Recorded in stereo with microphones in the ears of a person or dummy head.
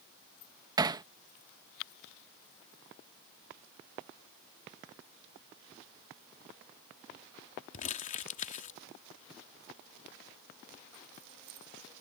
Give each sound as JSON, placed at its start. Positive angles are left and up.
{"t": 0.8, "sound": "hammering", "side_deg": -20}
{"t": 7.7, "sound": "crumpling", "side_deg": 40}